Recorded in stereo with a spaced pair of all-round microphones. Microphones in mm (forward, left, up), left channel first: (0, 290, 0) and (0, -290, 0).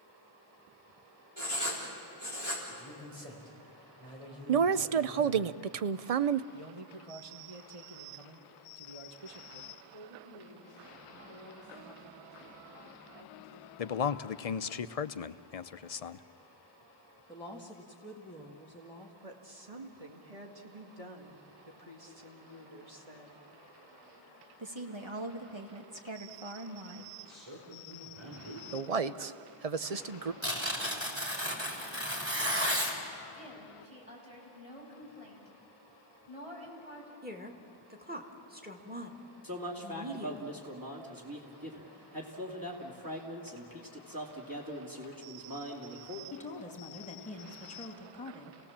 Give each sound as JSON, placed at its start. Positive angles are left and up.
{"t": 1.4, "sound": "writing", "side_deg": -85, "distance_m": 4.5}
{"t": 2.7, "sound": "a man speaking", "side_deg": -85, "distance_m": 4.5}
{"t": 4.5, "sound": "a woman speaking", "side_deg": -80, "distance_m": 0.6}
{"t": 6.5, "sound": "a man speaking", "side_deg": -65, "distance_m": 1.6}
{"t": 9.9, "sound": "a woman speaking", "side_deg": -75, "distance_m": 3.0}
{"t": 13.8, "sound": "a man speaking", "side_deg": 80, "distance_m": 0.7}
{"t": 17.3, "sound": "a woman speaking", "side_deg": 5, "distance_m": 1.8}
{"t": 19.2, "sound": "a woman speaking", "side_deg": -85, "distance_m": 2.0}
{"t": 24.6, "sound": "a woman speaking", "side_deg": -50, "distance_m": 1.7}
{"t": 27.2, "sound": "a man speaking", "side_deg": -70, "distance_m": 3.5}
{"t": 28.7, "sound": "a man speaking", "side_deg": -80, "distance_m": 0.8}
{"t": 30.4, "sound": "tearing paper", "side_deg": -20, "distance_m": 3.5}
{"t": 33.3, "sound": "a woman speaking", "side_deg": -70, "distance_m": 6.5}
{"t": 37.2, "sound": "a woman speaking", "side_deg": -15, "distance_m": 2.0}
{"t": 39.4, "sound": "a man speaking", "side_deg": -35, "distance_m": 3.0}
{"t": 46.3, "sound": "a woman speaking", "side_deg": 10, "distance_m": 2.5}